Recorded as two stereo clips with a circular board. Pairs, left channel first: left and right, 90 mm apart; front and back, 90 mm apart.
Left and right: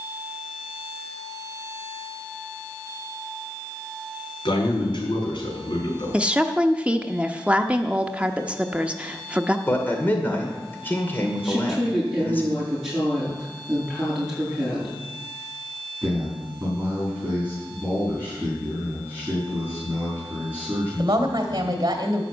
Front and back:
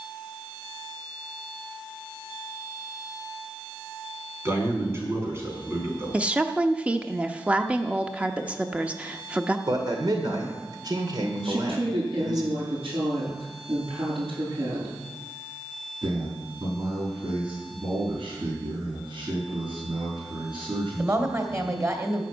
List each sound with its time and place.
4.5 s a man speaking: 120° left, 5 m
6.1 s a woman speaking: 135° right, 0.8 m
9.7 s a man speaking: 155° left, 2 m
11.4 s a woman speaking: 170° right, 8 m
16.0 s a man speaking: 160° right, 5 m
21.0 s a woman speaking: 130° right, 2.5 m